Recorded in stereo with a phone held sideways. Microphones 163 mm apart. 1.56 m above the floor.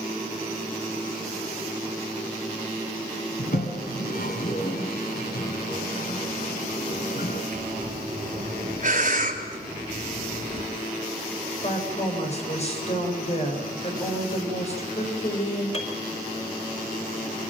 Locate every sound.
3.4 s a toilet flushing: 65° left (ahead or behind), 3 m
7.5 s breathing: 50° right (ahead or behind), 4 m
11.6 s a woman speaking: 40° left (ahead or behind), 8 m
15.7 s a piano: 45° left (ahead or behind), 5.5 m